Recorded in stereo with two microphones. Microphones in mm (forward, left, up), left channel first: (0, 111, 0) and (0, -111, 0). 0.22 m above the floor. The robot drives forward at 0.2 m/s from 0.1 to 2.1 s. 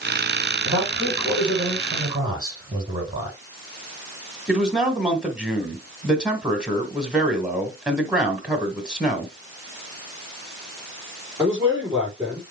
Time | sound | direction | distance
0.7 | a man speaking | 20° right (ahead or behind) | 6 m
4.5 | a man speaking | 5° right (ahead or behind) | 1.7 m
11.4 | a man speaking | 15° right (ahead or behind) | 5 m